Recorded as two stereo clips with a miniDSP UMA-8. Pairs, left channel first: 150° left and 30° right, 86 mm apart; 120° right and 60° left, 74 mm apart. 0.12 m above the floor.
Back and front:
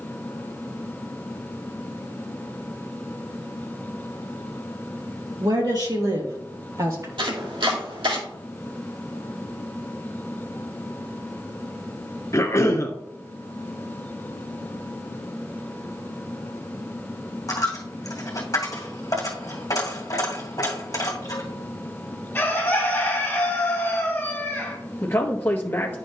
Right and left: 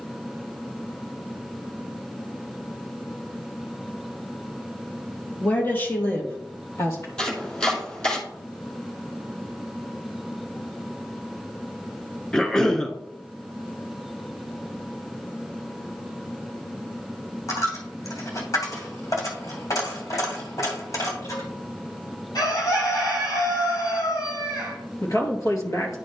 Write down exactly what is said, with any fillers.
Where does she live? Asked. The commonplace Max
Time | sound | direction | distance
5.4 | a woman speaking | 55° right | 2.5 m
7.2 | chopping | 45° right | 2.5 m
12.3 | a cough | 165° left | 1.3 m
17.5 | a dropped coin | 160° right | 2.5 m
22.4 | a bird | 140° right | 3.5 m
25.0 | a man speaking | 150° right | 1.9 m